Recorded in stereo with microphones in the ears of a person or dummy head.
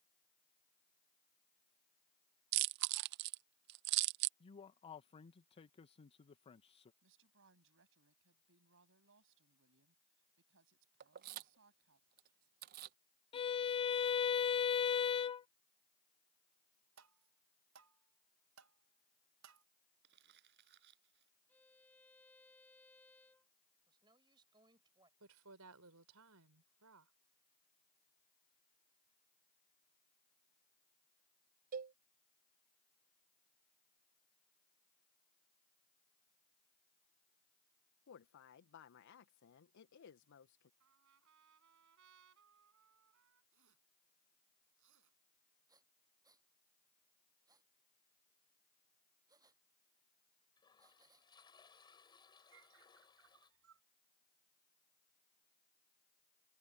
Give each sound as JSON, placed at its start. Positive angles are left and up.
{"t": 2.5, "sound": "chewing", "side_deg": -50}
{"t": 4.4, "sound": "a man speaking", "side_deg": 30}
{"t": 7.0, "sound": "a woman speaking", "side_deg": -70}
{"t": 11.0, "sound": "keys jangling", "side_deg": -50}
{"t": 13.3, "sound": "a violin", "side_deg": 25}
{"t": 17.0, "sound": "tapping", "side_deg": -75}
{"t": 20.0, "sound": "crumpling", "side_deg": -60}
{"t": 21.5, "sound": "a violin", "side_deg": 10}
{"t": 23.9, "sound": "a woman speaking", "side_deg": -25}
{"t": 25.2, "sound": "a woman speaking", "side_deg": -70}
{"t": 31.7, "sound": "a cowbell", "side_deg": -45}
{"t": 38.1, "sound": "a woman speaking", "side_deg": 65}
{"t": 40.8, "sound": "a trumpet", "side_deg": -65}
{"t": 43.5, "sound": "a zipper", "side_deg": -65}
{"t": 45.7, "sound": "breathing", "side_deg": -20}
{"t": 50.6, "sound": "a toilet flushing", "side_deg": 25}
{"t": 52.5, "sound": "a bird", "side_deg": -75}